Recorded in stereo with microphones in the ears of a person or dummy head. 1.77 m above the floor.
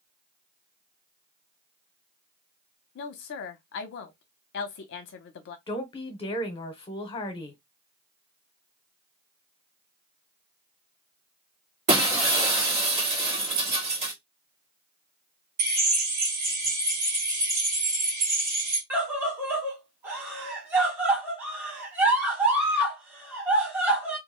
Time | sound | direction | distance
3.0 | a woman speaking | 55° left (ahead or behind) | 0.6 m
5.7 | a woman speaking | 30° left (ahead or behind) | 0.8 m
11.9 | breaking glass | 40° right (ahead or behind) | 1.6 m
15.6 | a drill | 45° right (ahead or behind) | 1.9 m
18.9 | a scream | 10° right (ahead or behind) | 0.9 m